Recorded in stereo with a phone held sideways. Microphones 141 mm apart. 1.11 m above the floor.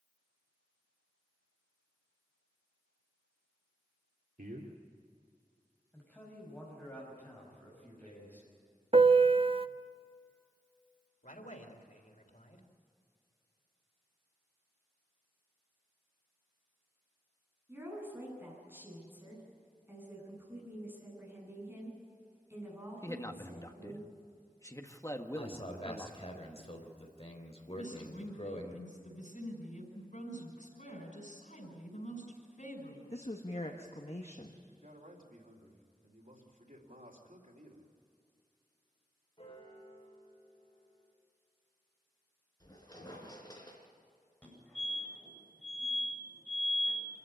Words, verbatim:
You? And Cuddy wandered around the town for a few days. Right away, Anthony, he replied. You're always like that, she answered, as though completely misapprehending him. And of all he had not been abducted. She had fled willingly. I saw vast caverns filled with the things working, growing. The vicinity of the Brunswick Square decidedly the most favorable. This was mere exclamation. You got a right to be hungry, and you mustn't forget Ma's cooking either.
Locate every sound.
4.4 s a man speaking: 90° right, 2.5 m
5.9 s a man speaking: 15° left (ahead or behind), 6 m
8.9 s a piano: 40° right (ahead or behind), 0.7 m
11.2 s a man speaking: 75° left (ahead or behind), 3.5 m
17.7 s a woman speaking: 15° right (ahead or behind), 9.5 m
23.0 s a man speaking: 25° left (ahead or behind), 1.6 m
25.4 s a man speaking: 45° left (ahead or behind), 4 m
27.8 s a woman speaking: 70° left (ahead or behind), 5.5 m
33.1 s a woman speaking: 50° left (ahead or behind), 1.5 m
34.6 s a man speaking: 75° right (ahead or behind), 3.5 m
39.4 s a piano: 40° left (ahead or behind), 4 m
42.6 s a squeak: 30° left (ahead or behind), 4 m
44.4 s a fire alarm: 10° left (ahead or behind), 8.5 m